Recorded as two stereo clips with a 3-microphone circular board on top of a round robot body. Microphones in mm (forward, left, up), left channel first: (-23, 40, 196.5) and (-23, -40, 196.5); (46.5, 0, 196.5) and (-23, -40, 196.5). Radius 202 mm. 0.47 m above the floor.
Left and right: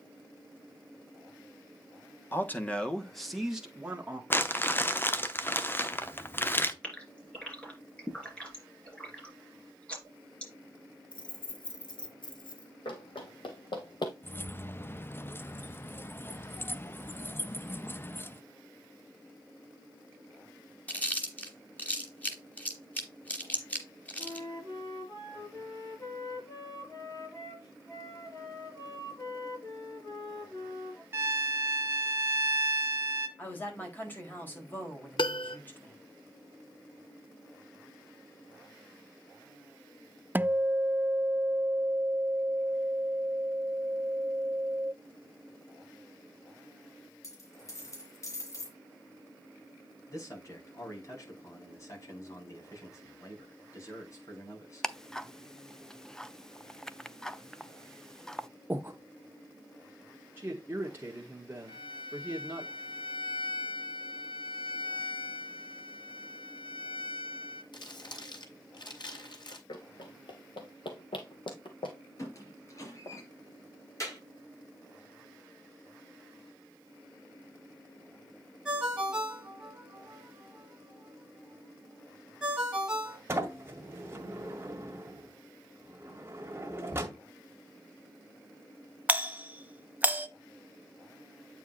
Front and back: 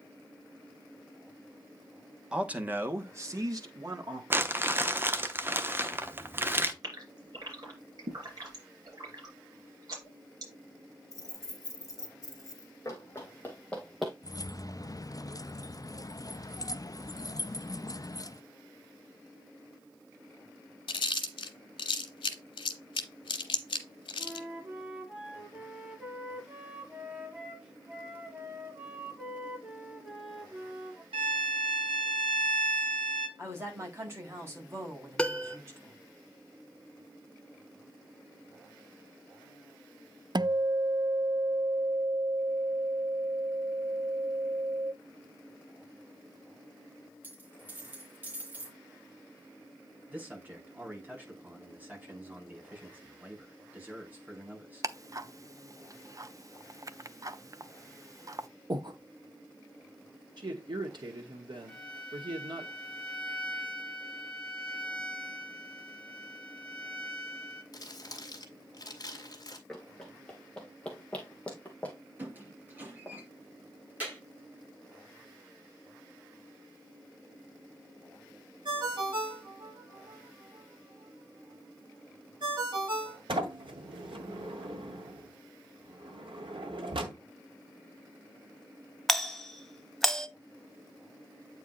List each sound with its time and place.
2.3 s a man speaking: 135° left, 1.6 m; by 4.2 s 160° right, 2 m
4.3 s crumpling: 150° left, 1.1 m
6.8 s a gasp: 165° left, 3 m
11.1 s keys jangling: 75° left, 2.5 m
12.8 s running footsteps: 85° left, 1.4 m; by 14.1 s 120° left, 1.0 m
14.2 s keys jangling: 40° left, 0.6 m
20.9 s chewing: 15° left, 0.8 m
24.2 s a flute: 135° left, 6 m
31.1 s a violin: 155° right, 1.0 m
33.4 s a woman speaking: 155° left, 4 m
35.2 s a piano: 110° left, 0.9 m
40.4 s a guitar: 155° right, 0.5 m
47.2 s a dropped coin: 140° left, 2 m
50.1 s a man speaking: 140° left, 5.5 m
54.8 s ticking: 170° left, 0.8 m
58.7 s breathing: 150° right, 1.6 m
60.4 s a man speaking: 155° right, 1.7 m
61.7 s a violin: 105° left, 0.7 m
67.7 s crumpling: 70° left, 2 m
69.7 s running footsteps: 120° left, 0.6 m; by 73.2 s 105° left, 2.5 m
72.2 s a squeak: 140° left, 3.5 m
74.0 s a clap: 140° left, 5.5 m
78.7 s a ringtone: 175° right, 3 m
83.3 s a sliding door: 150° right, 2.0 m
89.1 s a doorbell: 55° right, 1.1 m